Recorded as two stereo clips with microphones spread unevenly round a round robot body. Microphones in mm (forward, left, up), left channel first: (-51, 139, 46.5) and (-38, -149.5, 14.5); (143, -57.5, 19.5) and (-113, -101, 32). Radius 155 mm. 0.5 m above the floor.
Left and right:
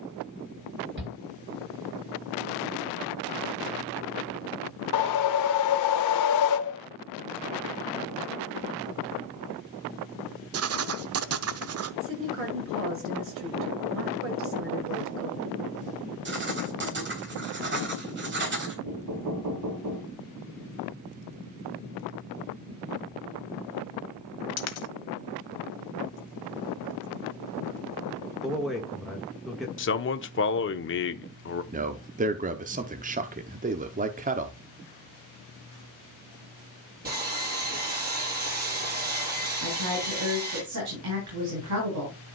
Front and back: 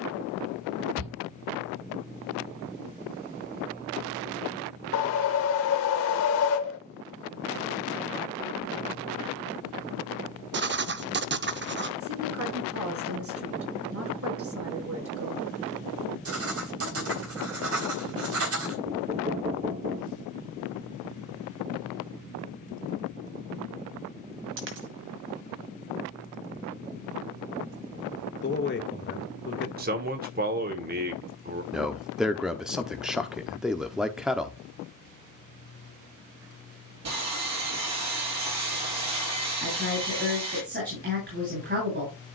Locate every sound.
1.0 s a shout: 140° right, 7.5 m
4.9 s a whoosh: 55° left, 0.7 m
10.5 s writing: 120° right, 0.8 m
12.0 s a woman speaking: 135° right, 6 m
16.2 s writing: 135° right, 3.5 m
18.9 s knocking: 110° right, 3.5 m
24.6 s a dropped coin: 135° left, 1.6 m
28.4 s a man speaking: 5° right, 1.4 m
29.8 s a man speaking: 140° left, 1.1 m
31.7 s a man speaking: 80° right, 0.8 m
37.0 s sawing: 150° right, 7.5 m
39.6 s a woman speaking: 120° right, 6.5 m